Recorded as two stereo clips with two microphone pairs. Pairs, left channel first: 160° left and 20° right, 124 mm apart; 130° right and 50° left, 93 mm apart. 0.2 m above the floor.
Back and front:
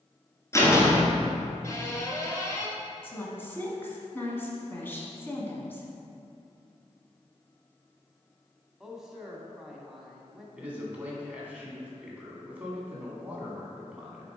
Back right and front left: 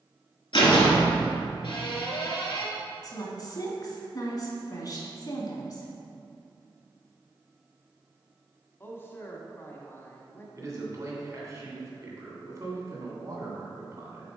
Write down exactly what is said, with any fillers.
Select six nice, fresh sand dabs. "Oh, sir," cried I, "what—" It is a blank half sheet of paper with a, then a watermark upon it.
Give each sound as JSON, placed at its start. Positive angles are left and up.
{"t": 0.5, "sound": "a door slam", "azimuth_deg": -135, "distance_m": 1.7}
{"t": 3.0, "sound": "a woman speaking", "azimuth_deg": -135, "distance_m": 1.5}
{"t": 8.8, "sound": "a man speaking", "azimuth_deg": -105, "distance_m": 1.2}
{"t": 10.6, "sound": "a man speaking", "azimuth_deg": 50, "distance_m": 1.9}